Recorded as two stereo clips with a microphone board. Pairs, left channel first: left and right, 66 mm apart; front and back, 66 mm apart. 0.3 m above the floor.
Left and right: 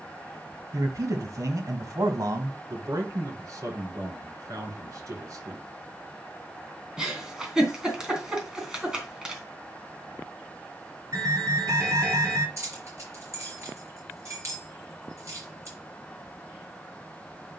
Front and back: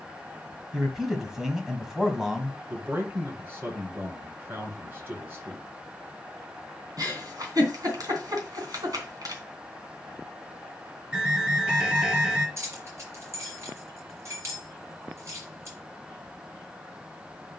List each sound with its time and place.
0.7 s a man speaking: 100° right, 2.0 m
2.7 s a man speaking: 120° right, 3 m
7.0 s a giggle: 165° right, 3 m
11.1 s an alarm: 110° right, 2.5 m
12.6 s keys jangling: 135° right, 4 m